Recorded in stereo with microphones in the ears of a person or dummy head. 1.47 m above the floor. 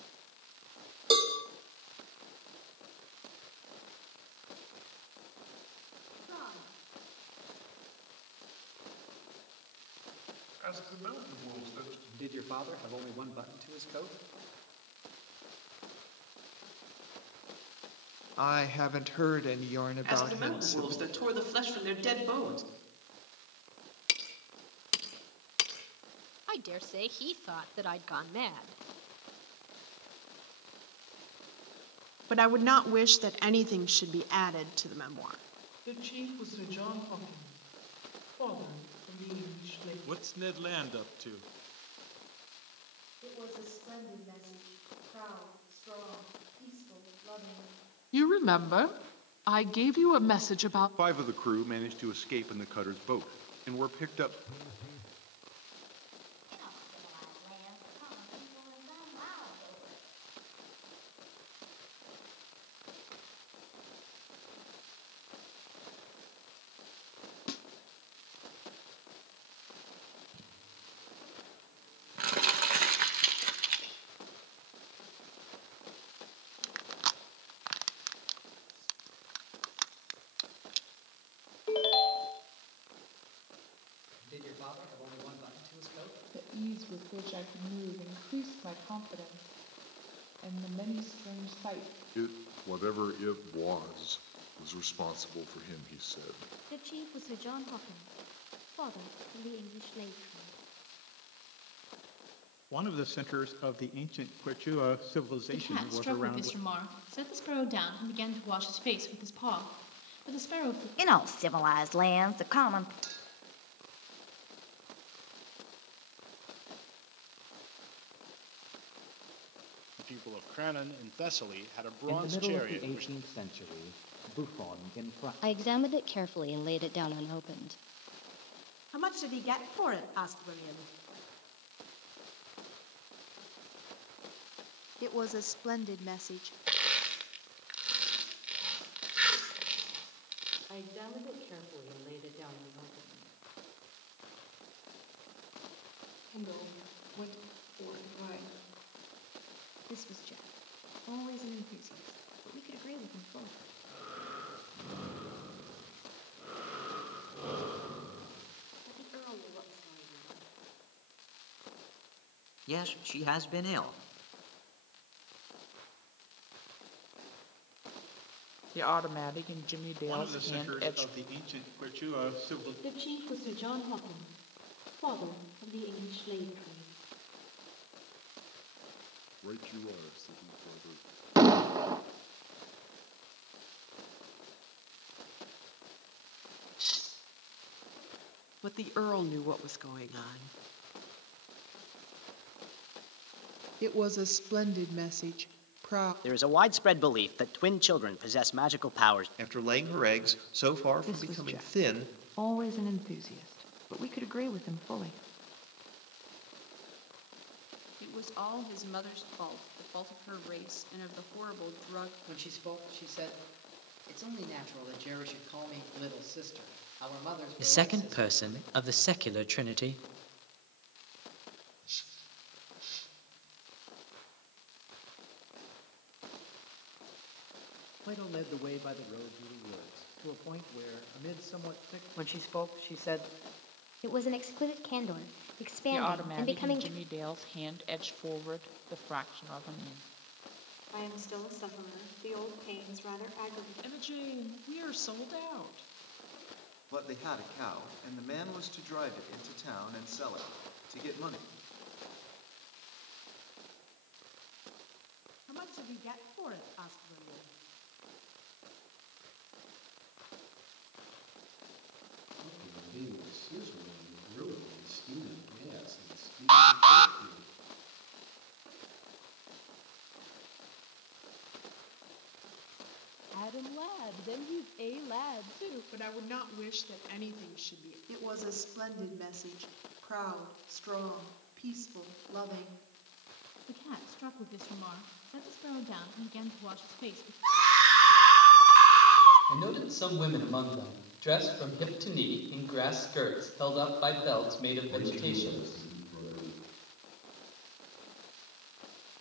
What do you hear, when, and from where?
1.1 s a cowbell: 25° right (ahead or behind), 2 m
6.3 s a woman speaking: 80° right, 4.5 m
10.6 s a man speaking: 55° right (ahead or behind), 6.5 m
12.1 s a man speaking: 40° right (ahead or behind), 3 m
18.4 s a woman speaking: 70° left (ahead or behind), 1.1 m
20.1 s a man speaking: 70° right (ahead or behind), 4 m
24.1 s hammering: 75° left (ahead or behind), 2.5 m
26.5 s a woman speaking: 85° right, 0.6 m
32.3 s a woman speaking: 80° right, 0.8 m
35.9 s a woman speaking: 65° left (ahead or behind), 4.5 m
40.0 s a man speaking: 85° right, 1.2 m
43.2 s a woman speaking: 15° right (ahead or behind), 9 m
48.1 s a woman speaking: 70° left (ahead or behind), 0.7 m
51.0 s a man speaking: 45° right (ahead or behind), 0.7 m
54.5 s a phone buzzing: 40° left (ahead or behind), 0.6 m
56.5 s a woman speaking: 50° right (ahead or behind), 9 m
63.1 s chopping: 55° right (ahead or behind), 1.9 m
67.5 s a snare drum: 50° left (ahead or behind), 0.7 m
70.3 s crumpling: 45° right (ahead or behind), 1.8 m
76.6 s crushing: 80° right, 0.6 m
81.7 s a ringtone: 25° left (ahead or behind), 0.9 m
84.2 s a man speaking: 40° right (ahead or behind), 6.5 m
86.3 s a woman speaking: 25° right (ahead or behind), 2 m
92.2 s a man speaking: 60° left (ahead or behind), 1.5 m
96.7 s a woman speaking: 50° left (ahead or behind), 1.6 m
102.7 s a man speaking: 70° left (ahead or behind), 0.8 m
105.5 s a woman speaking: 40° left (ahead or behind), 2.5 m
111.0 s a woman speaking: 50° left (ahead or behind), 0.9 m
113.0 s a clink: 75° right (ahead or behind), 2.5 m
120.0 s a man speaking: 50° right (ahead or behind), 0.7 m
122.1 s a man speaking: 30° left (ahead or behind), 1.4 m
125.4 s a woman speaking: 45° left (ahead or behind), 0.5 m
128.9 s a woman speaking: 75° left (ahead or behind), 1.9 m
135.0 s a woman speaking: 65° left (ahead or behind), 0.5 m
136.7 s crushing: 10° right (ahead or behind), 3 m
140.7 s a woman speaking: 10° right (ahead or behind), 4 m
146.3 s a woman speaking: 60° left (ahead or behind), 5.5 m
149.9 s a woman speaking: 45° left (ahead or behind), 1.8 m
153.6 s breathing: 10° right (ahead or behind), 9 m
158.9 s a woman speaking: 60° left (ahead or behind), 3 m
162.7 s a man speaking: 85° left, 1.4 m
168.8 s a woman speaking: 15° left (ahead or behind), 1.1 m
170.1 s a man speaking: 70° right (ahead or behind), 3 m
172.8 s a woman speaking: 50° left (ahead or behind), 3 m
179.4 s a man speaking: 85° left, 1.5 m
181.4 s an explosion: 20° right (ahead or behind), 1.0 m
186.8 s cutlery clinking: centre (ahead or behind), 3.5 m
188.6 s a woman speaking: 75° left (ahead or behind), 0.9 m
193.8 s a woman speaking: 50° right (ahead or behind), 0.8 m
196.2 s a man speaking: 75° left (ahead or behind), 0.5 m
199.4 s a man speaking: 55° right (ahead or behind), 1.2 m
201.1 s a woman speaking: 5° left (ahead or behind), 0.9 m
208.0 s a woman speaking: 80° left, 2.0 m
212.3 s a man speaking: 45° right (ahead or behind), 3.5 m
217.6 s a man speaking: 65° right (ahead or behind), 0.9 m
221.8 s a whoosh: 45° right (ahead or behind), 2 m
228.0 s a man speaking: 70° left (ahead or behind), 1.7 m
232.2 s a man speaking: 15° left (ahead or behind), 1.9 m
234.0 s a woman speaking: 45° left (ahead or behind), 1.2 m
235.9 s a woman speaking: 5° right (ahead or behind), 0.9 m
240.9 s a woman speaking: 40° left (ahead or behind), 3.5 m
243.8 s a woman speaking: 75° left (ahead or behind), 1.9 m
246.9 s a man speaking: 65° left (ahead or behind), 3 m
250.4 s an explosion: 25° right (ahead or behind), 6.5 m
255.5 s a woman speaking: 85° left, 1.6 m
262.4 s a man speaking: 50° right (ahead or behind), 9 m
266.5 s an alarm: 30° right (ahead or behind), 0.5 m
273.3 s a woman speaking: 45° left (ahead or behind), 0.7 m
275.9 s a woman speaking: 50° left (ahead or behind), 2.5 m
278.1 s a woman speaking: 85° right, 3.5 m
283.7 s a woman speaking: 70° left (ahead or behind), 1.5 m
287.4 s a scream: 80° right, 6.5 m
289.5 s a man speaking: 20° left (ahead or behind), 6.5 m
294.9 s a man speaking: 80° left, 8 m